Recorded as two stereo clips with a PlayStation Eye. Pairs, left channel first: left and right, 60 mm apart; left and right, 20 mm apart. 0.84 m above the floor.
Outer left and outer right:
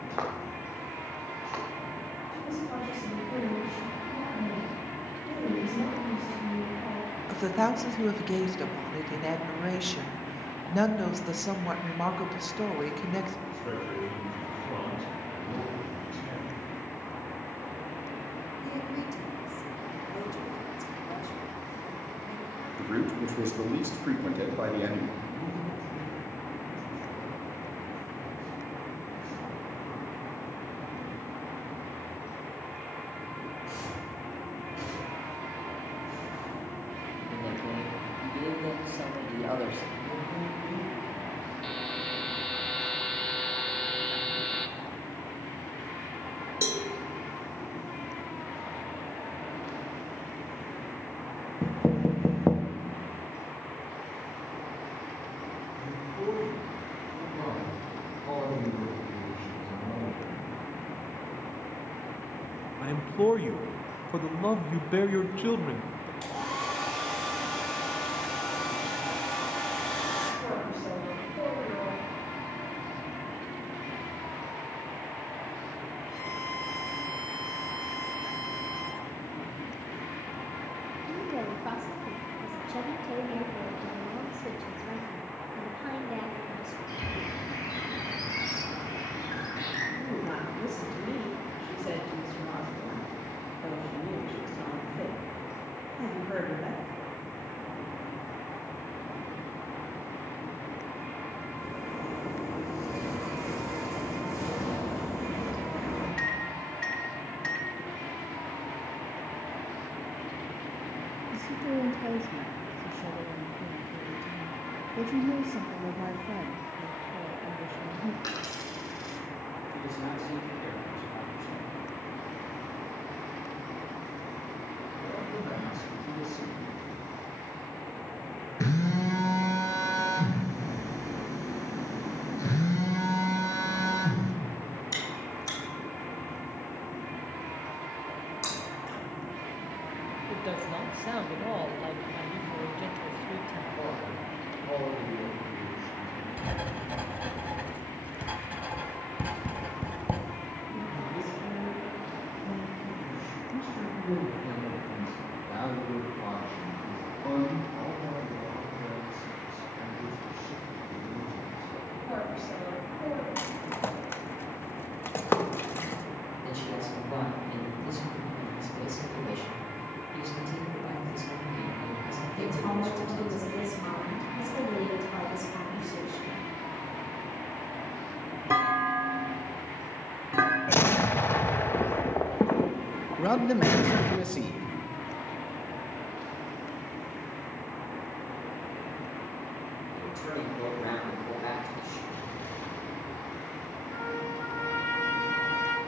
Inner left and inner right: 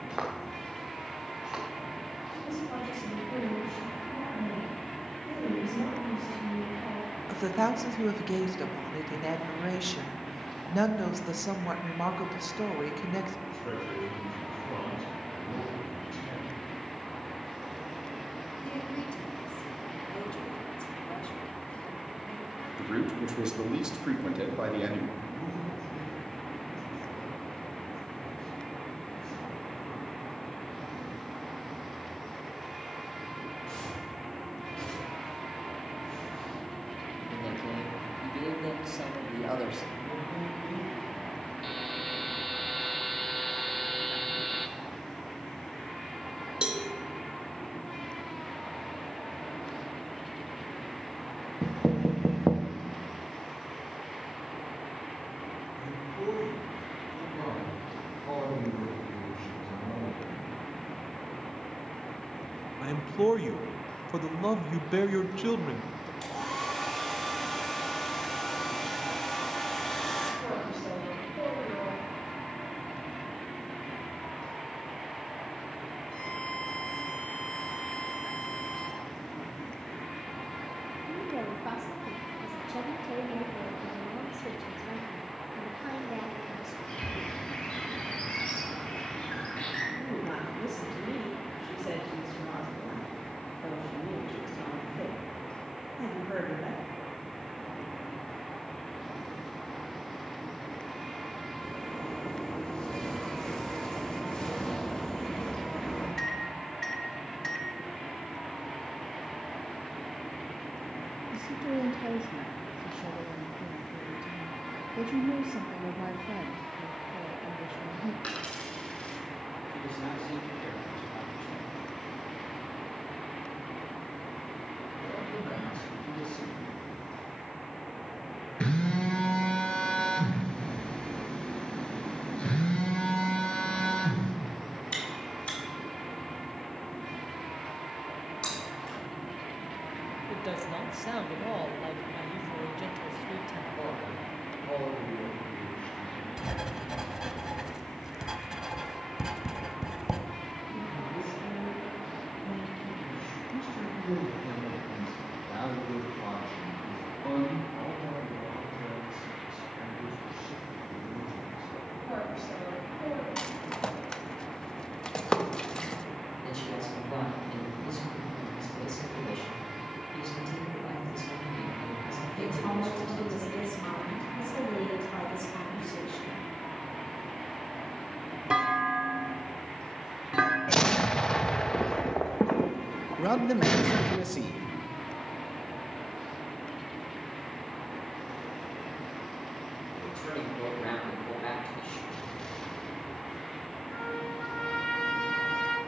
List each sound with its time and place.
0.1 s footsteps: 40° right (ahead or behind), 3 m; by 1.6 s 25° right (ahead or behind), 3.5 m
2.3 s a woman speaking: 10° left (ahead or behind), 3.5 m
7.3 s a woman speaking: centre (ahead or behind), 0.8 m
13.5 s a man speaking: 20° left (ahead or behind), 7.5 m
18.6 s a woman speaking: 70° left (ahead or behind), 1.8 m
22.8 s a man speaking: 40° right (ahead or behind), 1.4 m
25.2 s a man speaking: 25° left (ahead or behind), 6 m
33.6 s footsteps: 45° left (ahead or behind), 5.5 m
37.3 s a man speaking: 35° right (ahead or behind), 1.4 m
40.0 s a man speaking: 50° left (ahead or behind), 5.5 m
41.6 s a buzzer: 15° left (ahead or behind), 1.0 m
46.6 s a cowbell: 45° right (ahead or behind), 1.5 m
51.6 s knocking: 10° left (ahead or behind), 0.5 m
55.8 s a man speaking: 15° right (ahead or behind), 3 m
57.3 s a man speaking: 20° left (ahead or behind), 7 m
62.8 s a man speaking: 30° left (ahead or behind), 0.5 m
66.2 s a hair dryer: 15° left (ahead or behind), 4.5 m
70.4 s a woman speaking: 40° left (ahead or behind), 2.5 m
76.1 s a violin: 65° left (ahead or behind), 5.5 m
81.1 s a woman speaking: 15° right (ahead or behind), 0.8 m
86.9 s a bird: 80° left, 4.5 m
90.0 s a woman speaking: 5° left (ahead or behind), 1.6 m
101.6 s a zipper: 50° left (ahead or behind), 7 m
106.2 s a microwave: 15° left (ahead or behind), 1.0 m
111.3 s a woman speaking: 45° right (ahead or behind), 0.5 m
118.2 s a dropped coin: 75° left (ahead or behind), 2.5 m
119.7 s a man speaking: 75° left (ahead or behind), 2 m
124.9 s a man speaking: 65° left (ahead or behind), 4 m
128.6 s a phone buzzing: 65° left (ahead or behind), 2 m
134.9 s chewing: 85° left, 3.5 m
138.4 s chewing: 45° left (ahead or behind), 6.5 m
140.3 s a woman speaking: 25° right (ahead or behind), 0.9 m
143.8 s a man speaking: 80° left, 3 m
146.4 s writing: 30° right (ahead or behind), 0.9 m
150.7 s a woman speaking: 80° left, 4.5 m
153.5 s a man speaking: 30° left (ahead or behind), 1.5 m
157.7 s a man speaking: 45° right (ahead or behind), 1.8 m
162.1 s a woman speaking: 15° left (ahead or behind), 6.5 m
163.4 s a rattle: 35° left (ahead or behind), 0.6 m
166.4 s a man speaking: 30° left (ahead or behind), 6.5 m
172.4 s a woman speaking: 50° left (ahead or behind), 6.5 m
178.5 s a clunk: 50° right (ahead or behind), 1.6 m
180.7 s an explosion: 40° left (ahead or behind), 0.5 m
183.2 s a man speaking: 15° left (ahead or behind), 0.8 m
189.9 s a man speaking: 80° left, 1.8 m
192.1 s an explosion: 35° left (ahead or behind), 1.1 m
193.9 s a trumpet: 45° left (ahead or behind), 2 m